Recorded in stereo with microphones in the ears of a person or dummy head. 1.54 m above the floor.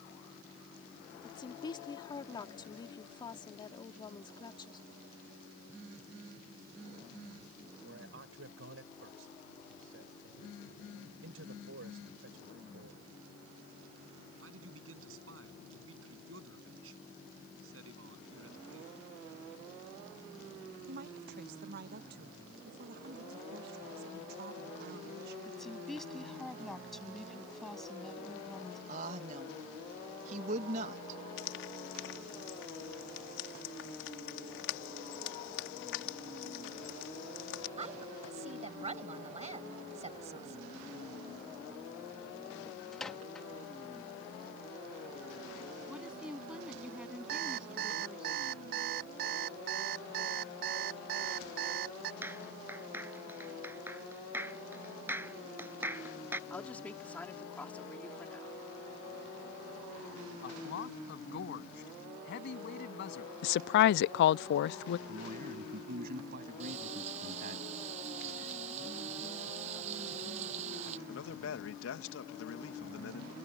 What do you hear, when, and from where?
1.2 s a woman speaking: 20° left (ahead or behind)
7.8 s a man speaking: 80° right
14.4 s a man speaking: 80° right
20.9 s a woman speaking: 60° right (ahead or behind)
25.4 s a woman speaking: 5° left (ahead or behind)
28.9 s a woman speaking: 45° right (ahead or behind)
31.4 s frying: 70° left (ahead or behind)
37.8 s a woman speaking: 40° right (ahead or behind)
42.9 s a microwave: centre (ahead or behind)
45.9 s a woman speaking: 5° right (ahead or behind)
47.3 s an alarm clock: 60° right (ahead or behind)
52.2 s a clap: 15° right (ahead or behind)
56.5 s a woman speaking: 10° left (ahead or behind)
60.4 s a man speaking: 65° left (ahead or behind)
63.4 s a woman speaking: 65° left (ahead or behind)
65.1 s a man speaking: 55° right (ahead or behind)
66.6 s frying: 40° right (ahead or behind)
71.1 s a man speaking: 85° left